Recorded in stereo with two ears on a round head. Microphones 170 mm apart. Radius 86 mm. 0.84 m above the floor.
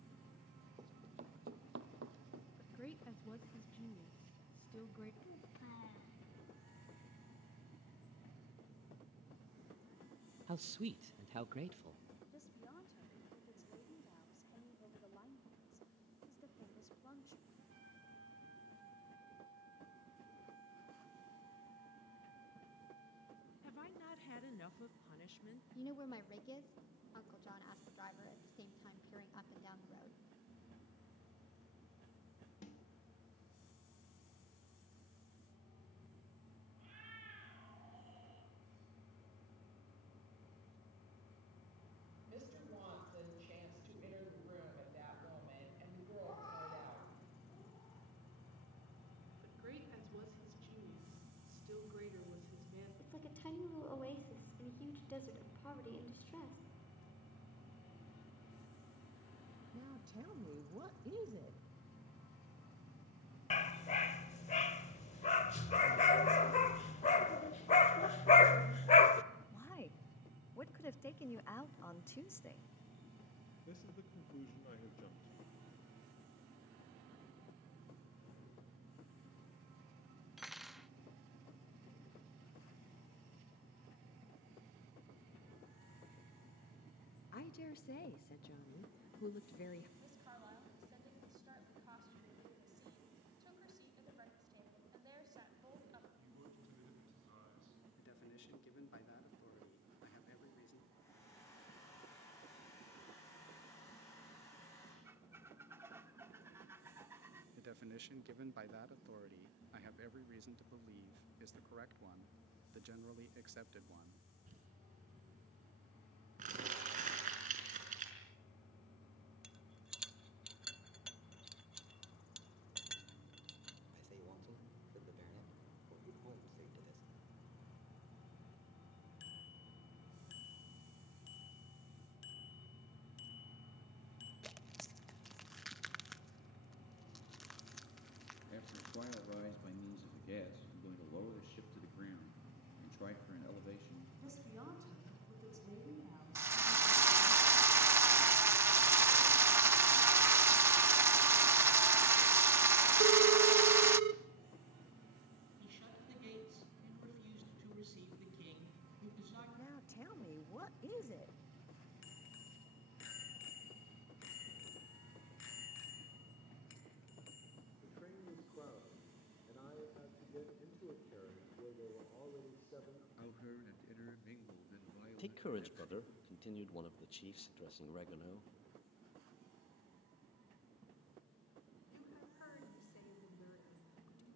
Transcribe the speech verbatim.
But great as was his genius, still great. How sweet and how grateful. This beyond him, with its waving boughs hanging over the lime fields, is the famous plum tree. Have I not had enough of punishment? You know where my rig is? Uncle John asked the driver, at the same time peering up and down the road. Mister Watson chanced to enter the room at that moment, and the girl cried out. But great as was his genius, still greater was his vanity. It's like a tiny little oasis in a huge desert of poverty and distress. Now tell me, what is it? Why? What could have taken you out on Tuesday? This is the conclusion I have jumped to. I dare say, said Johnny, who looked very... Miss Carlyle, descending with a startling caution in the rear of the scene, took her seat at the breakfast table, and there sat bolt upright. You looked into the hypnotist's eyes. The definition given by that authority, I have every reason... The definition given by that authority, I have every reason to believe, is the correct one, the generally accepted one. I say, Watson, said the baronet, what would Holmes say to this? After a trial rise by means of the gas, I'm going to lower the ship to the ground and try for an elevation. This beyond him, with its waving boughs. He shut the gates and refused to receive the king, who desired... Now tell me, what is it? The train was crowded, and I had to get into a carriage where there were already seven... Outward and intermingled in violent... Take courage, brother, continued one of the chiefs, addressing Ragueneau. You have heard me say the murder. Do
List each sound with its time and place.
0.8 s running footsteps: 20° right (ahead or behind), 1.8 m; by 2.5 s 65° right (ahead or behind), 2 m
2.6 s a woman speaking: 5° left (ahead or behind), 0.9 m
5.2 s a child speaking: 65° left (ahead or behind), 1.2 m
10.5 s a man speaking: 30° right (ahead or behind), 0.5 m
12.3 s a woman speaking: 15° left (ahead or behind), 1.5 m
17.6 s a trumpet: 85° right, 7.5 m
23.6 s a woman speaking: 60° left (ahead or behind), 0.6 m
25.8 s a woman speaking: 20° left (ahead or behind), 1.3 m
32.6 s a snare drum: 35° left (ahead or behind), 1.7 m
36.8 s a cat meowing: 40° right (ahead or behind), 8.5 m
42.3 s a woman speaking: 40° right (ahead or behind), 5 m
46.2 s a cat meowing: 20° left (ahead or behind), 4.5 m
49.4 s a woman speaking: 70° right (ahead or behind), 3 m
53.0 s a woman speaking: 10° left (ahead or behind), 2.5 m
59.7 s a woman speaking: 20° right (ahead or behind), 1.0 m
63.5 s a dog barking: 35° left (ahead or behind), 0.9 m
69.5 s a woman speaking: 10° left (ahead or behind), 0.9 m
73.7 s a man speaking: 40° left (ahead or behind), 1.1 m
80.4 s cutlery clinking: centre (ahead or behind), 0.6 m
87.3 s a woman speaking: 50° left (ahead or behind), 0.8 m
90.0 s a woman speaking: 20° right (ahead or behind), 5 m
96.2 s a man speaking: 65° right (ahead or behind), 9 m
98.0 s a man speaking: 60° left (ahead or behind), 2.5 m
100.9 s a hair dryer: 15° left (ahead or behind), 9 m
105.0 s a squeak: 10° right (ahead or behind), 1.1 m
107.6 s a man speaking: 55° right (ahead or behind), 0.6 m
114.5 s crumpling: 40° right (ahead or behind), 5.5 m
119.4 s a rattle: 5° right (ahead or behind), 1.0 m
123.9 s a man speaking: 35° right (ahead or behind), 3.5 m
129.2 s a bicycle bell: 75° left (ahead or behind), 4.5 m
134.4 s tearing paper: centre (ahead or behind), 0.7 m
138.5 s a man speaking: 50° left (ahead or behind), 1.7 m
144.2 s a woman speaking: 15° right (ahead or behind), 8 m
146.3 s a drill: 10° right (ahead or behind), 0.6 m
153.0 s a phone ringing: 55° right (ahead or behind), 0.8 m
155.6 s a man speaking: 60° right (ahead or behind), 7 m
159.6 s a woman speaking: 10° left (ahead or behind), 0.8 m
162.0 s a bicycle bell: 70° left (ahead or behind), 6 m
167.8 s a man speaking: 10° left (ahead or behind), 3 m
173.2 s a man speaking: 55° left (ahead or behind), 1.5 m
175.2 s a man speaking: 30° left (ahead or behind), 1.0 m
181.9 s a woman speaking: 75° left (ahead or behind), 4 m